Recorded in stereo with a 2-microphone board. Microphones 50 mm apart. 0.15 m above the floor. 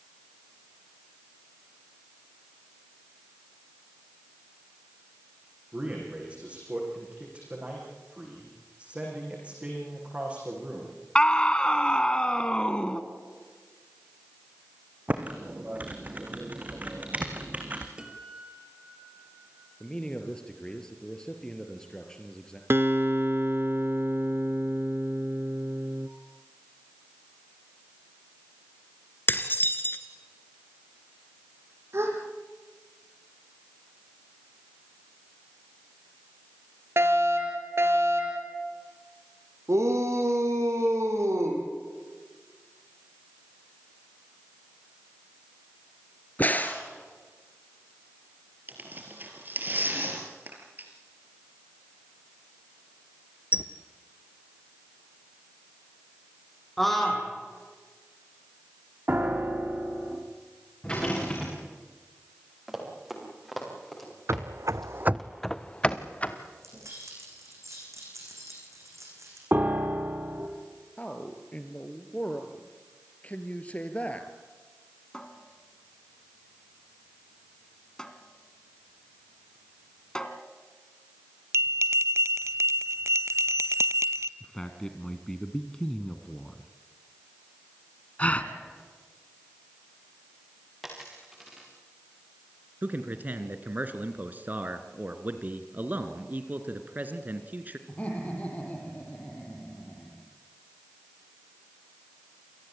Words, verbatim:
Brian raised his foot and kicked the knife free, sending it spinning across the room. Ow! The meaning of this decree is that the recipient of instruction is exempt. Ah! How in the world can you say that? In fact, it might be the beginning of one. Who can pretend that commercial imposts are, or would be, alone equal to the present and future?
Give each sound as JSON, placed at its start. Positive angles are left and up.
{"t": 5.7, "sound": "a man speaking", "side_deg": -25, "distance_m": 7.5}
{"t": 11.2, "sound": "a scream", "side_deg": 20, "distance_m": 1.1}
{"t": 15.1, "sound": "typing on a keyboard", "side_deg": -30, "distance_m": 2.5}
{"t": 18.0, "sound": "a guitar", "side_deg": -20, "distance_m": 4.0}
{"t": 19.8, "sound": "a man speaking", "side_deg": 15, "distance_m": 2.5}
{"t": 22.7, "sound": "a guitar", "side_deg": -55, "distance_m": 1.2}
{"t": 29.3, "sound": "dishes clattering", "side_deg": 45, "distance_m": 1.6}
{"t": 31.9, "sound": "a gasp", "side_deg": -60, "distance_m": 4.5}
{"t": 37.0, "sound": "a fire alarm", "side_deg": -60, "distance_m": 4.5}
{"t": 39.7, "sound": "a shout", "side_deg": -75, "distance_m": 6.0}
{"t": 46.4, "sound": "a crack", "side_deg": 35, "distance_m": 1.9}
{"t": 48.7, "sound": "tearing paper", "side_deg": -40, "distance_m": 4.0}
{"t": 53.5, "sound": "a squeak", "side_deg": 50, "distance_m": 1.3}
{"t": 56.8, "sound": "a scream", "side_deg": 0, "distance_m": 5.0}
{"t": 59.1, "sound": "a piano", "side_deg": -40, "distance_m": 5.0}
{"t": 60.8, "sound": "a rattle", "side_deg": 20, "distance_m": 9.0}
{"t": 62.7, "sound": "running footsteps", "side_deg": -5, "distance_m": 7.0}
{"t": 64.3, "sound": "running footsteps", "side_deg": -65, "distance_m": 1.2}
{"t": 66.5, "sound": "keys jangling", "side_deg": -80, "distance_m": 6.0}
{"t": 69.5, "sound": "a piano", "side_deg": -40, "distance_m": 2.0}
{"t": 71.0, "sound": "a man speaking", "side_deg": 30, "distance_m": 2.5}
{"t": 75.1, "sound": "a cupboard door", "side_deg": 15, "distance_m": 1.6}
{"t": 81.5, "sound": "a bell", "side_deg": -70, "distance_m": 0.8}
{"t": 84.4, "sound": "a man speaking", "side_deg": 15, "distance_m": 1.3}
{"t": 88.2, "sound": "a gasp", "side_deg": 30, "distance_m": 1.4}
{"t": 90.8, "sound": "a dropped coin", "side_deg": -5, "distance_m": 6.0}
{"t": 92.8, "sound": "a man speaking", "side_deg": -35, "distance_m": 1.9}
{"t": 97.9, "sound": "laughter", "side_deg": 25, "distance_m": 5.5}